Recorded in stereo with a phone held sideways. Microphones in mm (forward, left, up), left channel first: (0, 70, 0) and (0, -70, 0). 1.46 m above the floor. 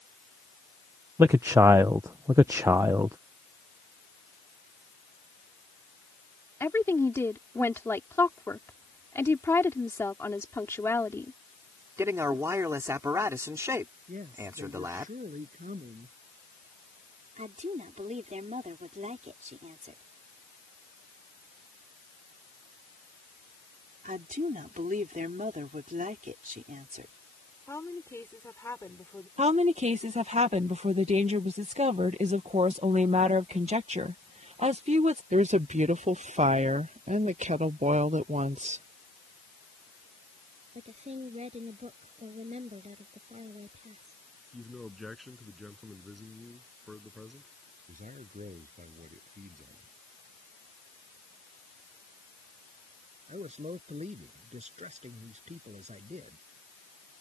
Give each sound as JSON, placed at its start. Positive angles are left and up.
{"t": 1.2, "sound": "a man speaking", "side_deg": -20}
{"t": 6.6, "sound": "a woman speaking", "side_deg": 20}
{"t": 12.0, "sound": "a man speaking", "side_deg": -20}
{"t": 14.1, "sound": "a woman speaking", "side_deg": -70}
{"t": 17.4, "sound": "a woman speaking", "side_deg": -60}
{"t": 24.1, "sound": "a woman speaking", "side_deg": -75}
{"t": 27.7, "sound": "a woman speaking", "side_deg": 20}
{"t": 29.4, "sound": "a woman speaking", "side_deg": -50}
{"t": 35.3, "sound": "a woman speaking", "side_deg": -55}
{"t": 40.8, "sound": "a woman speaking", "side_deg": -50}
{"t": 44.5, "sound": "a man speaking", "side_deg": 0}
{"t": 47.9, "sound": "a man speaking", "side_deg": -70}
{"t": 53.3, "sound": "a man speaking", "side_deg": -55}